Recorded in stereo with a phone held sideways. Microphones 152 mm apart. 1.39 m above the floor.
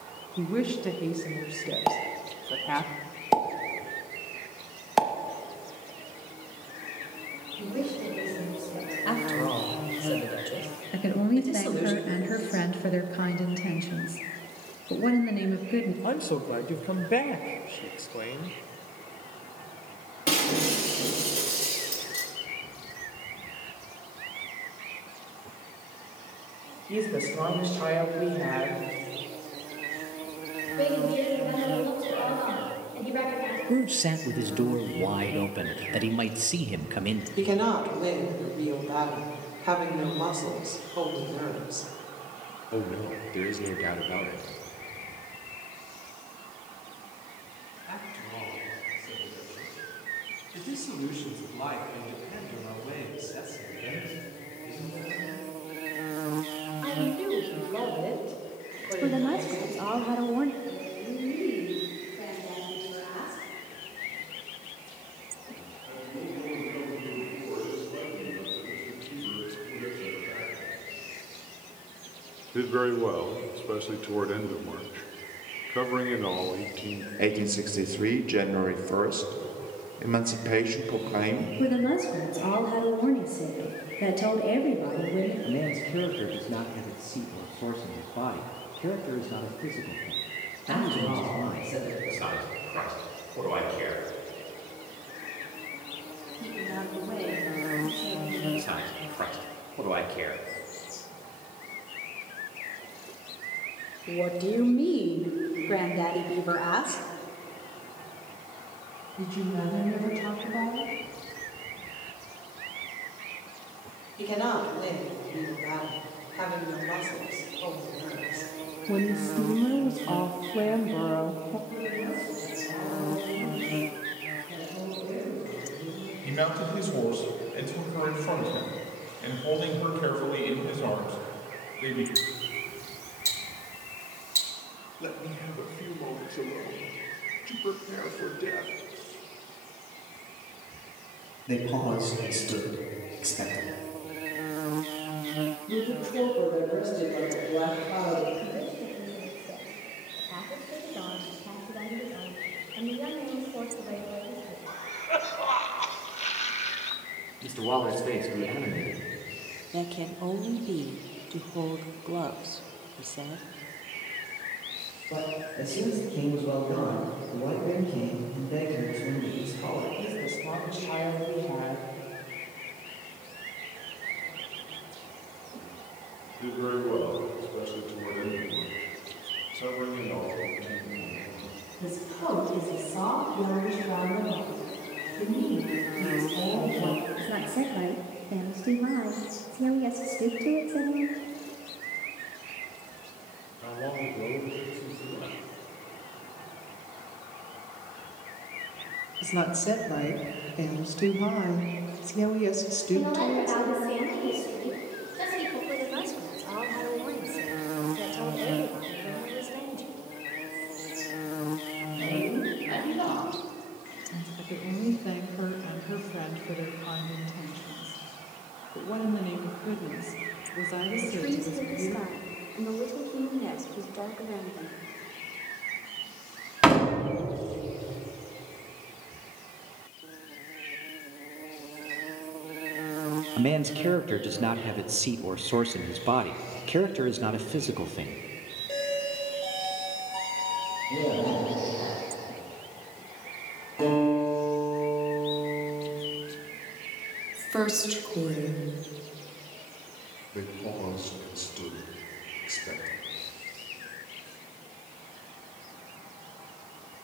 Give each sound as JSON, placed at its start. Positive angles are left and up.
{"t": 0.4, "sound": "a woman speaking", "side_deg": 5, "distance_m": 0.8}
{"t": 1.9, "sound": "a pop", "side_deg": 0, "distance_m": 0.7}
{"t": 7.6, "sound": "a woman speaking", "side_deg": -85, "distance_m": 3.5}
{"t": 9.1, "sound": "a man speaking", "side_deg": 40, "distance_m": 1.4}
{"t": 10.9, "sound": "a woman speaking", "side_deg": 80, "distance_m": 0.7}
{"t": 16.0, "sound": "a man speaking", "side_deg": 65, "distance_m": 0.6}
{"t": 20.3, "sound": "breaking glass", "side_deg": 70, "distance_m": 2.5}
{"t": 26.9, "sound": "a woman speaking", "side_deg": -15, "distance_m": 1.9}
{"t": 30.8, "sound": "a woman speaking", "side_deg": 80, "distance_m": 4.0}
{"t": 33.7, "sound": "a man speaking", "side_deg": -55, "distance_m": 0.5}
{"t": 37.4, "sound": "a woman speaking", "side_deg": -30, "distance_m": 1.4}
{"t": 42.7, "sound": "a man speaking", "side_deg": 70, "distance_m": 0.7}
{"t": 47.9, "sound": "a man speaking", "side_deg": 60, "distance_m": 2.5}
{"t": 53.7, "sound": "a man speaking", "side_deg": 60, "distance_m": 3.0}
{"t": 56.8, "sound": "a woman speaking", "side_deg": -5, "distance_m": 2.0}
{"t": 59.0, "sound": "a woman speaking", "side_deg": -10, "distance_m": 0.7}
{"t": 60.6, "sound": "a woman speaking", "side_deg": 50, "distance_m": 3.0}
{"t": 65.8, "sound": "a man speaking", "side_deg": -45, "distance_m": 5.0}
{"t": 72.5, "sound": "a man speaking", "side_deg": -10, "distance_m": 0.8}
{"t": 77.2, "sound": "a man speaking", "side_deg": -70, "distance_m": 0.8}
{"t": 81.6, "sound": "a woman speaking", "side_deg": 80, "distance_m": 0.8}
{"t": 85.5, "sound": "a man speaking", "side_deg": 60, "distance_m": 0.6}
{"t": 90.7, "sound": "a man speaking", "side_deg": -85, "distance_m": 3.0}
{"t": 92.1, "sound": "a man speaking", "side_deg": -85, "distance_m": 4.5}
{"t": 96.4, "sound": "a woman speaking", "side_deg": -25, "distance_m": 5.0}
{"t": 98.5, "sound": "a man speaking", "side_deg": -75, "distance_m": 0.9}
{"t": 104.1, "sound": "a woman speaking", "side_deg": 35, "distance_m": 0.7}
{"t": 109.2, "sound": "a woman speaking", "side_deg": 10, "distance_m": 3.5}
{"t": 114.2, "sound": "a woman speaking", "side_deg": 40, "distance_m": 3.0}
{"t": 118.9, "sound": "a woman speaking", "side_deg": 20, "distance_m": 0.5}
{"t": 121.7, "sound": "a woman speaking", "side_deg": -40, "distance_m": 4.0}
{"t": 126.2, "sound": "a man speaking", "side_deg": 80, "distance_m": 1.8}
{"t": 132.2, "sound": "ticking", "side_deg": -20, "distance_m": 1.7}
{"t": 135.0, "sound": "a man speaking", "side_deg": 60, "distance_m": 1.1}
{"t": 141.5, "sound": "a man speaking", "side_deg": 60, "distance_m": 2.5}
{"t": 145.7, "sound": "a woman speaking", "side_deg": 85, "distance_m": 3.5}
{"t": 148.4, "sound": "a woman speaking", "side_deg": -20, "distance_m": 1.5}
{"t": 154.7, "sound": "a cough", "side_deg": 50, "distance_m": 0.9}
{"t": 157.4, "sound": "a man speaking", "side_deg": 10, "distance_m": 1.1}
{"t": 159.7, "sound": "a woman speaking", "side_deg": -35, "distance_m": 0.6}
{"t": 165.1, "sound": "a man speaking", "side_deg": 60, "distance_m": 2.0}
{"t": 170.0, "sound": "a woman speaking", "side_deg": 45, "distance_m": 2.5}
{"t": 176.4, "sound": "a man speaking", "side_deg": 85, "distance_m": 3.0}
{"t": 181.8, "sound": "a woman speaking", "side_deg": 50, "distance_m": 4.0}
{"t": 187.2, "sound": "a woman speaking", "side_deg": -70, "distance_m": 0.8}
{"t": 193.6, "sound": "a man speaking", "side_deg": 65, "distance_m": 1.3}
{"t": 199.2, "sound": "a woman speaking", "side_deg": 50, "distance_m": 1.0}
{"t": 202.9, "sound": "a woman speaking", "side_deg": 70, "distance_m": 2.5}
{"t": 205.7, "sound": "a woman speaking", "side_deg": -20, "distance_m": 1.1}
{"t": 212.0, "sound": "a woman speaking", "side_deg": 85, "distance_m": 3.0}
{"t": 214.4, "sound": "a woman speaking", "side_deg": 45, "distance_m": 1.0}
{"t": 221.0, "sound": "a woman speaking", "side_deg": 20, "distance_m": 1.3}
{"t": 226.6, "sound": "a door slam", "side_deg": -5, "distance_m": 1.7}
{"t": 233.4, "sound": "a man speaking", "side_deg": -45, "distance_m": 0.5}
{"t": 238.7, "sound": "a doorbell", "side_deg": 40, "distance_m": 4.0}
{"t": 243.8, "sound": "a guitar", "side_deg": 20, "distance_m": 4.0}
{"t": 247.3, "sound": "a woman speaking", "side_deg": -5, "distance_m": 1.1}
{"t": 250.3, "sound": "a man speaking", "side_deg": 70, "distance_m": 1.5}